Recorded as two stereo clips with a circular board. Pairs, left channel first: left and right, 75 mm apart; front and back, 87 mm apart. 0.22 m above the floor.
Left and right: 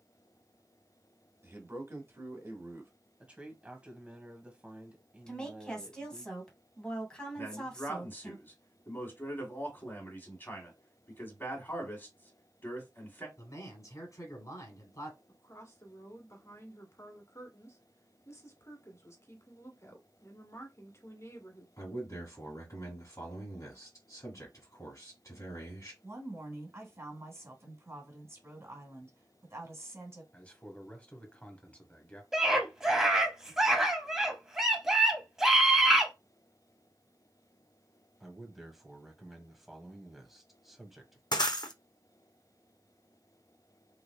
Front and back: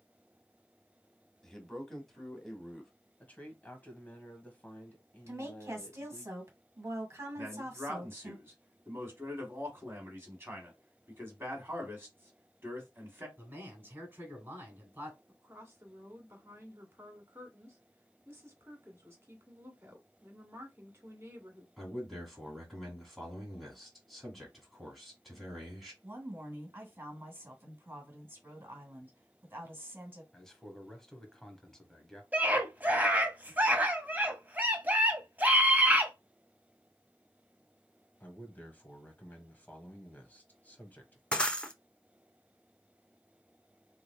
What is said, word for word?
They had broken through a roof. A trait after the manner of the find in To make Castile soap, boil common then soft drought ensues, the most dreaded of all calamities in China, because bad harvests, dearth, and famine. The man's hair-trigger mind had thought. Across the road, behind her parlor curtains, Missus Perkins was keeping lookout and remarking to a neighbor who... I would therefore recommend the following list, subject, of course, to variation. One morning, I found myself in Providence, Rhode Island, without a cent of... As for the rest of the contents of that gap... I would therefore recommend the following list, subject, of...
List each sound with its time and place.
1.4 s a man speaking: 80° right, 1.2 m
3.2 s a man speaking: 40° right, 1.0 m
5.3 s a woman speaking: 160° left, 1.9 m
7.3 s a man speaking: 135° left, 2.0 m
13.4 s a man speaking: 120° left, 2 m
15.3 s a woman speaking: 125° left, 1.9 m
21.8 s a man speaking: 85° left, 1.7 m
26.0 s a woman speaking: 125° right, 2 m
30.3 s a man speaking: 75° left, 1.0 m
32.3 s a scream: 165° right, 1.2 m
38.2 s a man speaking: straight ahead, 1.0 m
41.3 s breaking glass: 75° left, 0.6 m